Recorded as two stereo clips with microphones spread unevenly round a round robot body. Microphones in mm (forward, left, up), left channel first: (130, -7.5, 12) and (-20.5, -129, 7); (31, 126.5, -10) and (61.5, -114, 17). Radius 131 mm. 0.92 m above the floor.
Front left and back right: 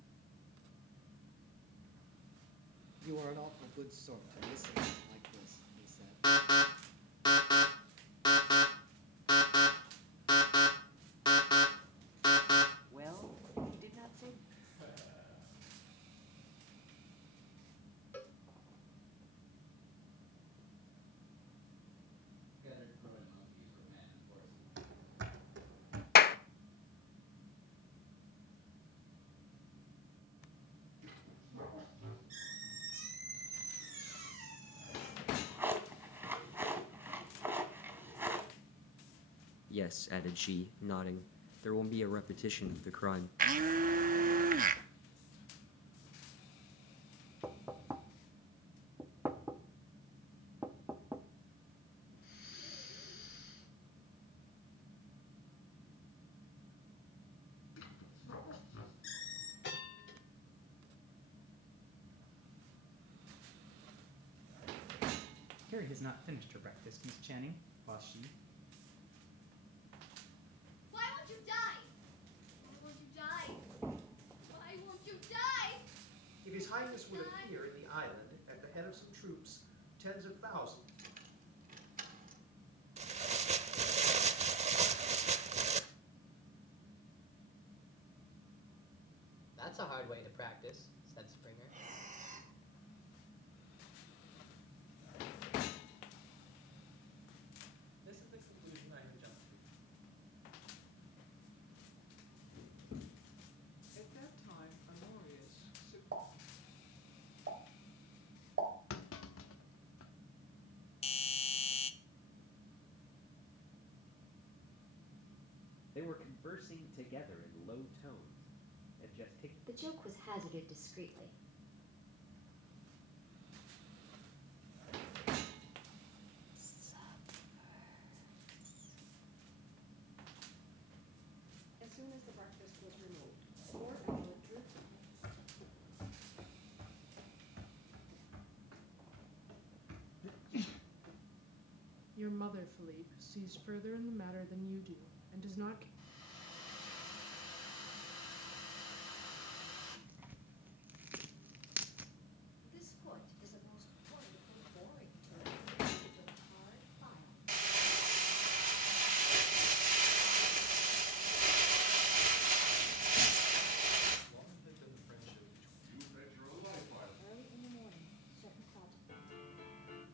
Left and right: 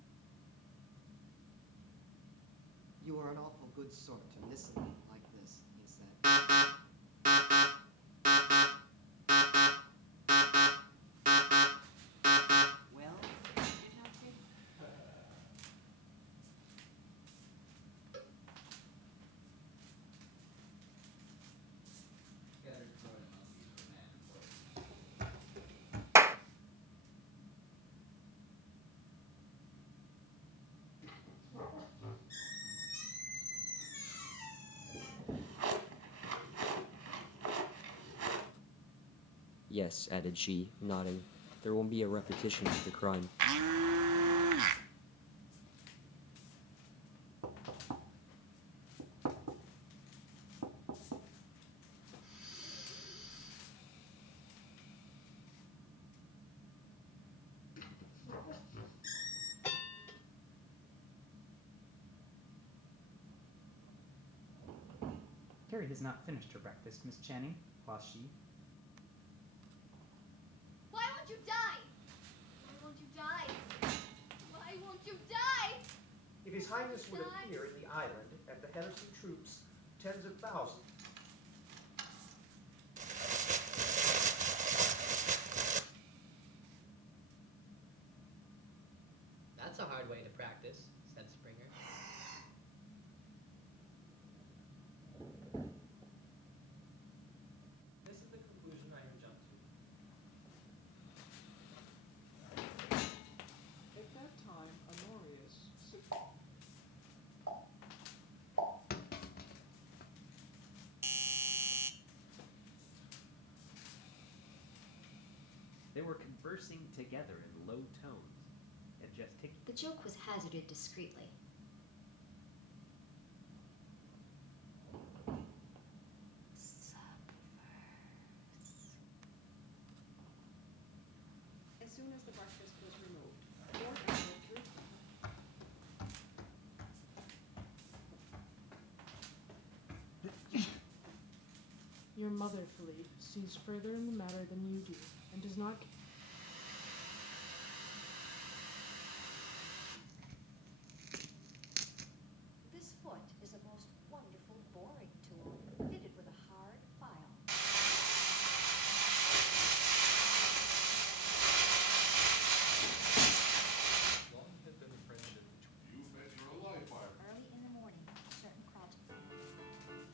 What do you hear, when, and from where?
3.0 s a man speaking: 110° right, 1.5 m
6.2 s an alarm: 25° right, 4 m
12.9 s a woman speaking: 65° right, 2 m
14.5 s laughter: 160° right, 8 m
18.1 s a cowbell: 40° right, 1.3 m
22.6 s a man speaking: 170° right, 9.5 m
24.8 s running footsteps: 140° right, 1.6 m; by 26.1 s 130° right, 2.5 m
26.1 s a clap: straight ahead, 0.6 m
31.0 s a squeak: straight behind, 6.5 m
35.2 s a drawer: 60° right, 2.0 m
39.7 s a man speaking: 30° left, 0.6 m
43.4 s a blender: 95° right, 0.7 m
47.4 s knocking: 65° right, 1.5 m
52.2 s breathing: 5° left, 7 m
57.8 s a squeak: 40° left, 2.5 m
59.6 s a bell: 15° left, 6.5 m
65.7 s a man speaking: 165° right, 1.3 m
70.9 s a shout: 10° left, 2.5 m
76.5 s a man speaking: straight behind, 2.5 m
80.9 s keys jangling: 95° right, 2.0 m
83.0 s tearing paper: 110° right, 0.7 m
89.6 s a man speaking: 30° right, 3 m
91.7 s breathing: 90° right, 2.5 m
98.0 s a man speaking: 130° right, 5 m
104.0 s a woman speaking: 25° left, 2.5 m
106.1 s a pop: 120° right, 3 m
108.9 s a clunk: 40° left, 0.9 m
111.0 s a doorbell: straight ahead, 0.7 m
116.0 s a man speaking: 100° left, 1.2 m
119.7 s a woman speaking: 140° left, 2.5 m
126.5 s whispering: 80° right, 2 m
131.8 s a woman speaking: 155° left, 2 m
134.8 s running footsteps: 70° left, 2 m; by 141.2 s 165° right, 6 m
140.2 s a sneeze: 75° left, 0.6 m
142.2 s a woman speaking: 165° left, 0.9 m
146.0 s a hair dryer: 30° right, 6.5 m
150.1 s tearing paper: 70° right, 1.0 m
152.6 s a woman speaking: 5° left, 6 m
157.5 s crumpling: 100° right, 2.5 m
164.3 s a man speaking: 60° left, 3 m
165.8 s a man speaking: 170° left, 7.5 m
167.2 s a woman speaking: 110° left, 1.9 m
169.1 s a piano: 10° right, 4.5 m